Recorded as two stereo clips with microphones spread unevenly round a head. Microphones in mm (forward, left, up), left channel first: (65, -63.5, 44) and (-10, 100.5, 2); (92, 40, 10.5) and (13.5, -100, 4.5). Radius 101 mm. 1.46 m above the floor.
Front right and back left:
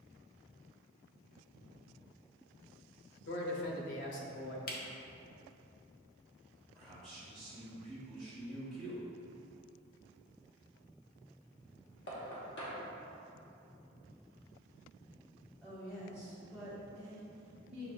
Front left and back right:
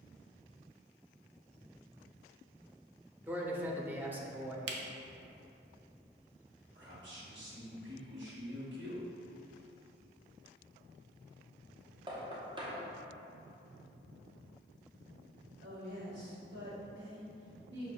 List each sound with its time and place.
3.3 s a man speaking: 40° right, 0.8 m
4.7 s a camera shutter: 115° right, 0.5 m
6.8 s a man speaking: 155° right, 1.1 m
12.1 s knocking: 60° right, 0.9 m
15.6 s a woman speaking: 155° right, 1.2 m